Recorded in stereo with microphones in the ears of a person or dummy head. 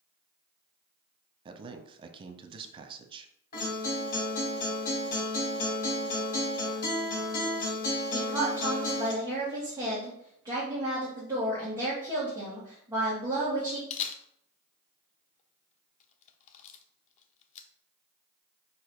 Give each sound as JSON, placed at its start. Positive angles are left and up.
{"t": 1.4, "sound": "a man speaking", "side_deg": -30, "distance_m": 0.6}
{"t": 3.5, "sound": "a guitar", "side_deg": 55, "distance_m": 2.0}
{"t": 8.1, "sound": "a woman speaking", "side_deg": -15, "distance_m": 1.2}
{"t": 13.9, "sound": "a camera shutter", "side_deg": 40, "distance_m": 0.6}